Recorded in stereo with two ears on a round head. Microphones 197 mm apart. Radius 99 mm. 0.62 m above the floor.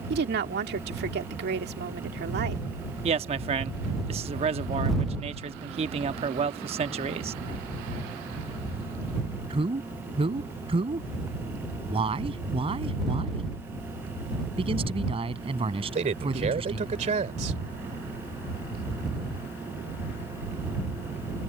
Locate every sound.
0.1 s a woman speaking: 50° right (ahead or behind)
3.0 s a man speaking: 30° right (ahead or behind)
9.5 s a man speaking: 30° right (ahead or behind)
15.9 s a man speaking: 35° right (ahead or behind)